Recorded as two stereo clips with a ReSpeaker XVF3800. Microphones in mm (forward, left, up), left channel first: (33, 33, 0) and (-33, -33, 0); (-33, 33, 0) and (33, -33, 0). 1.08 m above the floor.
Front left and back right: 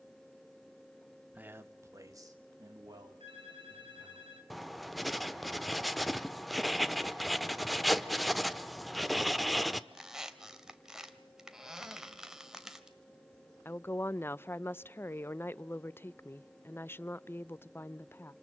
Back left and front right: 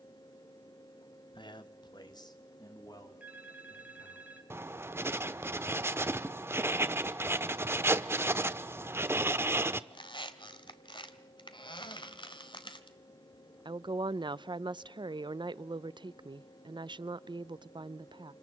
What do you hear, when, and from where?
1.4 s a man speaking: 155° left, 1.0 m; by 4.2 s 175° right, 4.5 m
3.2 s a phone ringing: 120° right, 4.5 m
4.5 s writing: 45° right, 0.7 m
9.9 s a squeak: 140° left, 1.4 m
13.7 s a woman speaking: 20° right, 0.5 m